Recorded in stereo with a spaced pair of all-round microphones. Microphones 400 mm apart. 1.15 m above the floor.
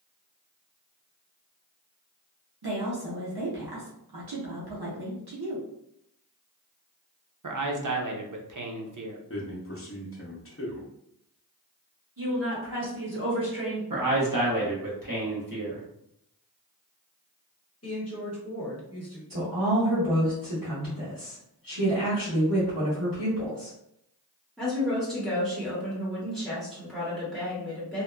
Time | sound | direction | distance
2.6 | a woman speaking | 70° right (ahead or behind) | 0.8 m
7.4 | a man speaking | 50° right (ahead or behind) | 0.5 m
9.3 | a man speaking | 35° left (ahead or behind) | 0.6 m
12.2 | a woman speaking | 55° right (ahead or behind) | 1.5 m
13.9 | a man speaking | 55° right (ahead or behind) | 1.1 m
17.8 | a woman speaking | 40° left (ahead or behind) | 0.9 m
19.3 | a woman speaking | 60° right (ahead or behind) | 1.2 m
24.6 | a woman speaking | centre (ahead or behind) | 0.9 m